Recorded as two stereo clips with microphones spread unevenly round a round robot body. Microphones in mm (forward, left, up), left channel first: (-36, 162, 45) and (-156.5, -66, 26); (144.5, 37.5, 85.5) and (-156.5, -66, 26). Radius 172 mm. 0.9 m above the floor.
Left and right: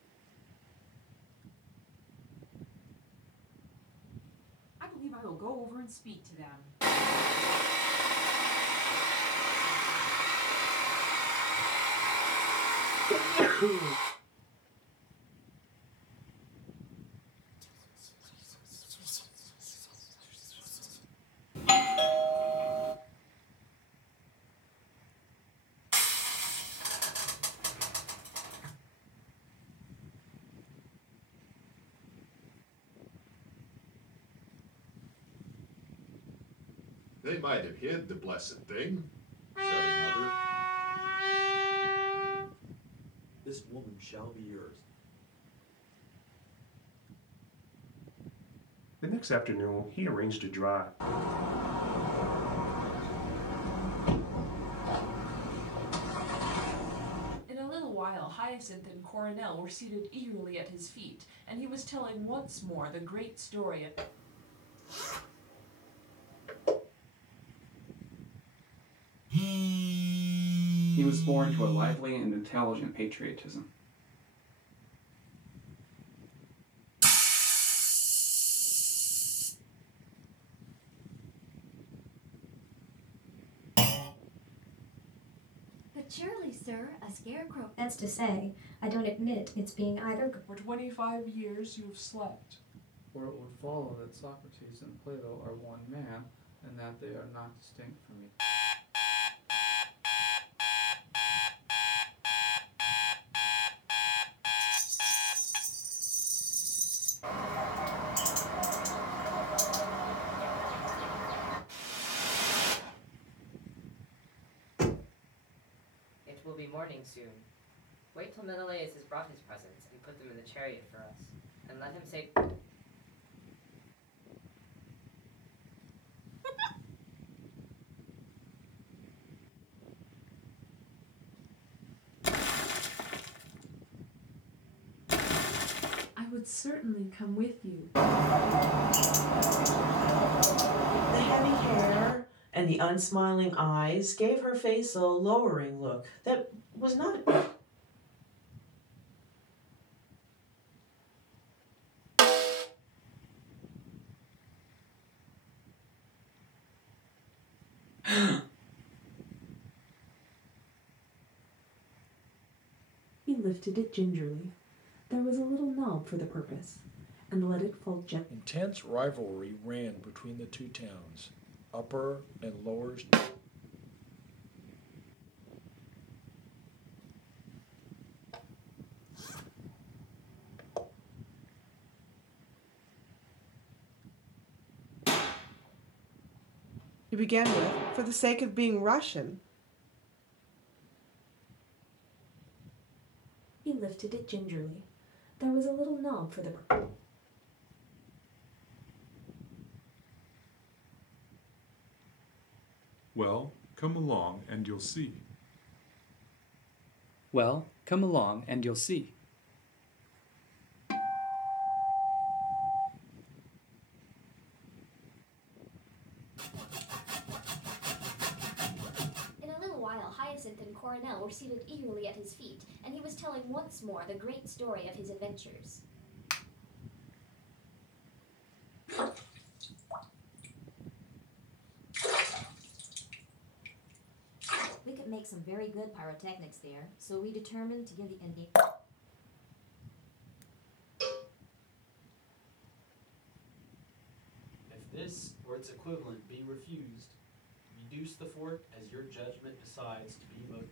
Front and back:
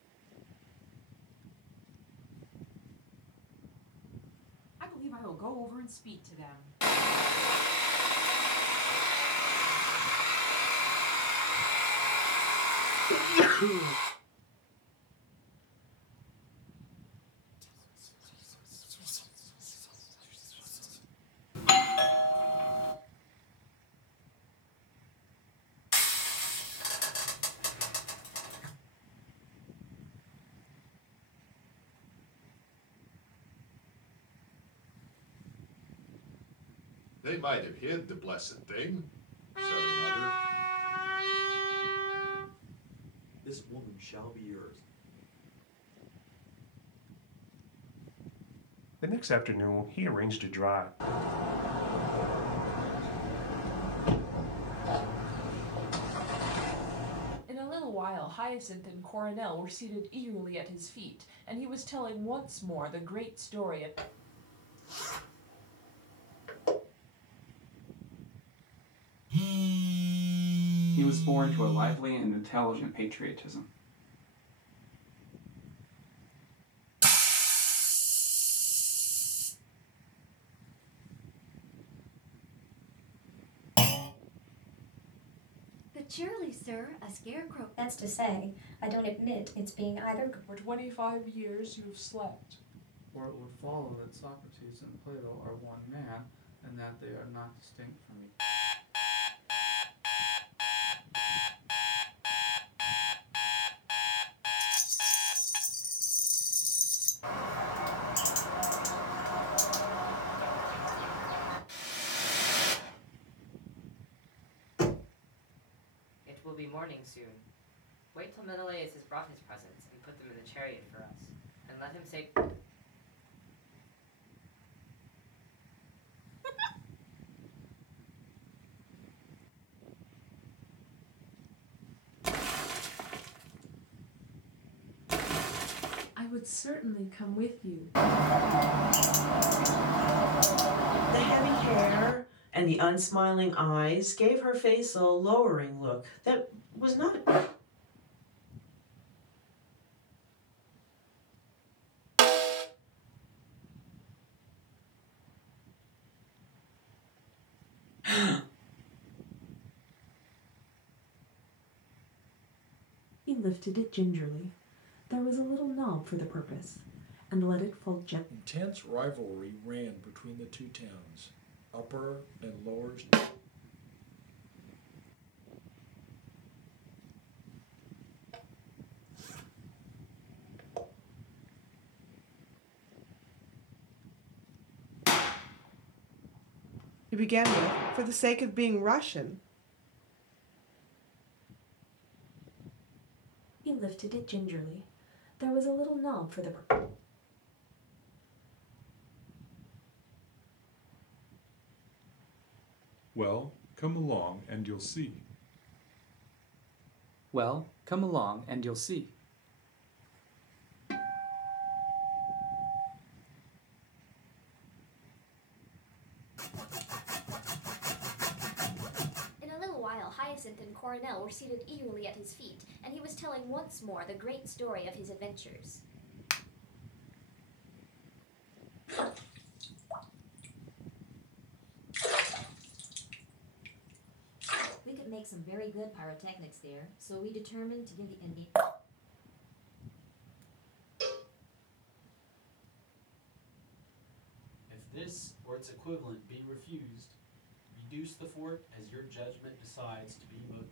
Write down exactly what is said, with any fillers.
I believe I will go over and speak to them. They might have hid the blessed thing, said another. This woman shall be yours. The next afternoon, he arranged to drive. In a little while, Hyacinth and Coronel were seated eagerly at his feet, and he was telling once more the great story of... He was born to a lively and intelligent patriotism. But surely, sir, a scarecrow... That's to say, I don't admit it's being either... For twenty-five years you've slept. For it would follow that Socrates and Plato are one man, and that they are not distinct from each other. It will be morning soon. Wait till Menelaus has brought his presents and put them in the chariot for us, and let him say... I would certainly come with you. The heavy hair and the unsmiling eyes gave her face a lowering look that was not... He lifted it gingerly. There was a little knob for the purpose, and let it fall gently. Intense rivalry ran between the two towns, Upper and Lower. To begin with, for the sake of being Russian. He lifted it gingerly. There was a little knob for the purpose. Well, come along and you'll see. Well, come along and you'll see. In a little while, Hyacinth and Coronel were seated eagerly at his feet, and he was telling once more the great story of his adventures. We could make some very good pyrotechnics there, so we determined to give the Indian... If this, or its equivalent, be refused, reduce the fort as your judgment decides to be most...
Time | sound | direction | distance
4.8 | a woman speaking | 15° left | 1.5 m
6.8 | sawing | 20° right | 1.4 m
13.1 | a sneeze | 25° right | 0.6 m
17.6 | whispering | 55° left | 0.5 m
21.6 | a doorbell | 5° left | 0.8 m
25.9 | frying | 35° right | 2 m
37.2 | a man speaking | 20° right | 1.8 m
39.5 | a trumpet | 40° right | 1.5 m
43.5 | a man speaking | 10° right | 2 m
49.0 | a man speaking | 15° left | 0.9 m
51.0 | a door slam | 35° left | 1.0 m
57.5 | a woman speaking | 85° right | 1.3 m
64.0 | a zipper | 10° right | 1.7 m
69.3 | a phone buzzing | 135° right | 1.3 m
71.0 | a man speaking | 10° right | 1.5 m
77.0 | a hiss | 70° right | 1.2 m
83.8 | a clunk | 55° right | 1.3 m
85.9 | a woman speaking | 45° right | 1.2 m
87.8 | a woman speaking | 10° left | 2.5 m
90.5 | a woman speaking | 30° left | 1.4 m
93.1 | a man speaking | 15° left | 2.5 m
98.4 | an alarm clock | 55° left | 0.5 m
104.6 | a rattle | 50° right | 0.6 m
107.2 | a bird | 30° right | 2.0 m
111.7 | a whoosh | 40° right | 1.1 m
114.8 | knocking | 30° right | 1.5 m
116.3 | a man speaking | 10° left | 3 m
122.4 | knocking | 135° left | 1.0 m
126.4 | a giggle | 120° right | 0.5 m
132.2 | an explosion | 115° left | 0.7 m
136.2 | a woman speaking | 35° right | 1.5 m
137.9 | a bird | 10° right | 1.3 m
141.1 | a woman speaking | 20° right | 2.5 m
147.3 | a thud | 10° right | 3 m
152.2 | a snare drum | 120° right | 0.8 m
158.0 | a gasp | 30° right | 2.5 m
163.3 | a woman speaking | 25° right | 0.9 m
168.3 | a man speaking | 150° left | 0.9 m
173.1 | a snare drum | 120° right | 0.6 m
178.3 | a zipper | 125° left | 0.6 m
185.1 | a gunshot | 5° right | 0.7 m
187.1 | a woman speaking | 155° right | 0.6 m
193.7 | a woman speaking | 30° right | 2.5 m
196.7 | knocking | 25° left | 1.4 m
203.2 | a man speaking | 80° left | 0.7 m
207.3 | a man speaking | 125° left | 0.6 m
210.9 | a guitar | 70° left | 0.7 m
216.4 | sawing | 75° right | 0.6 m
219.4 | a woman speaking | 45° right | 1.3 m
226.3 | a finger snap | 25° left | 0.6 m
228.9 | a splash | 20° left | 1.6 m
234.8 | a woman speaking | 65° left | 0.9 m
238.6 | dripping | 110° left | 0.5 m
241.0 | a cowbell | 100° right | 0.8 m
244.7 | a man speaking | 20° right | 3 m